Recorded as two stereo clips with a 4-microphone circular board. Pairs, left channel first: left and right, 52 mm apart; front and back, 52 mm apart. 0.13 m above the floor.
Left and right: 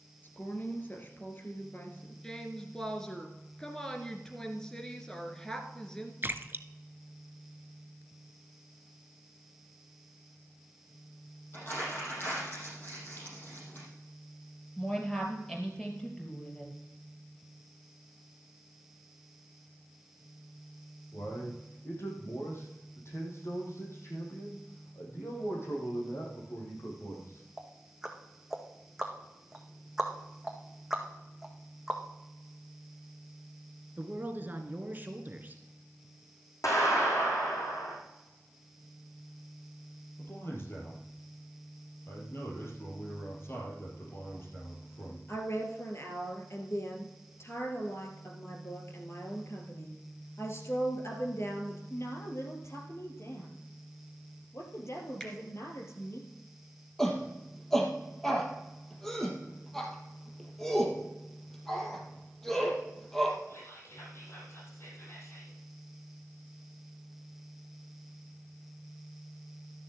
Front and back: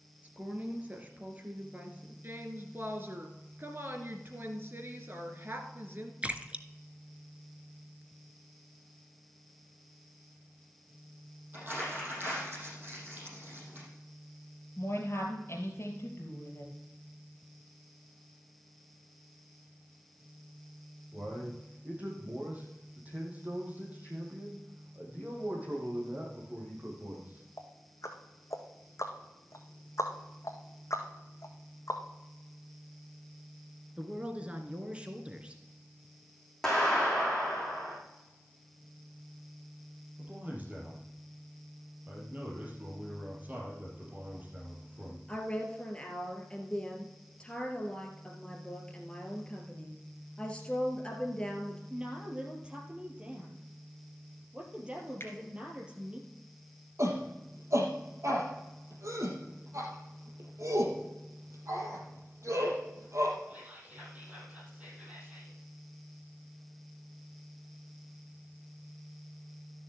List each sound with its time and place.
0.2 s a woman speaking: 130° left, 2.5 m
2.2 s a woman speaking: 165° left, 1.8 m
6.2 s a splash: 125° right, 0.6 m
11.5 s crumpling: 130° left, 6 m
14.8 s a woman speaking: 20° left, 3 m
21.1 s a man speaking: 125° left, 4 m
27.6 s ticking: 10° right, 1.7 m
34.0 s a man speaking: 125° right, 1.4 m
36.6 s a clap: 85° left, 4.5 m
40.2 s a man speaking: 125° left, 3 m
45.3 s a woman speaking: 70° left, 2.5 m
51.9 s a woman speaking: 110° left, 2.5 m
55.2 s a finger snap: 15° left, 2 m
57.0 s a shout: 175° left, 3.5 m
63.5 s whispering: 120° left, 5 m